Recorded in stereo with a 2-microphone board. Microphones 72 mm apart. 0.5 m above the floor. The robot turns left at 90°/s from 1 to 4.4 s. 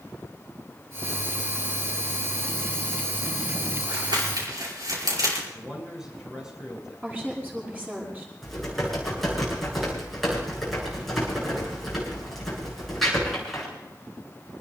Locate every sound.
3.9 s crumpling: 70° right (ahead or behind), 5.5 m; by 5.4 s 65° right (ahead or behind), 5.5 m
5.5 s a man speaking: 10° right (ahead or behind), 7 m
7.0 s a woman speaking: 25° right (ahead or behind), 9 m
8.4 s typing on a keyboard: centre (ahead or behind), 8 m